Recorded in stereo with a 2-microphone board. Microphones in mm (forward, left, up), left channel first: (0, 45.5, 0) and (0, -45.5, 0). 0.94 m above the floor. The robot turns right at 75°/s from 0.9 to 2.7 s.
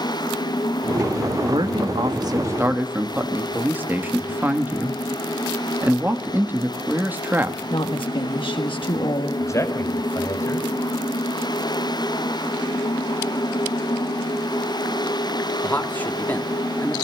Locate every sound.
1.4 s a man speaking: 120° right, 1.7 m; by 7.6 s 20° right, 1.7 m
7.7 s a woman speaking: 65° left (ahead or behind), 1.5 m
9.4 s a man speaking: 35° left (ahead or behind), 4.5 m
15.6 s a man speaking: 20° left (ahead or behind), 2.5 m